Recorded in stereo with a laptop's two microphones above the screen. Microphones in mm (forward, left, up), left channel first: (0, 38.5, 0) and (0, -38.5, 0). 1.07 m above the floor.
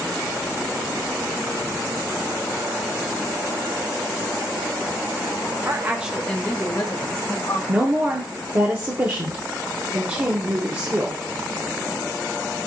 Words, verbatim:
Our actual and legal residence has offered no more. That is sufficient. And change your seal.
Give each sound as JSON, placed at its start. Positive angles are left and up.
{"t": 5.7, "sound": "a woman speaking", "side_deg": -40, "distance_m": 0.7}
{"t": 7.7, "sound": "a woman speaking", "side_deg": -30, "distance_m": 0.6}
{"t": 9.9, "sound": "a woman speaking", "side_deg": -20, "distance_m": 0.7}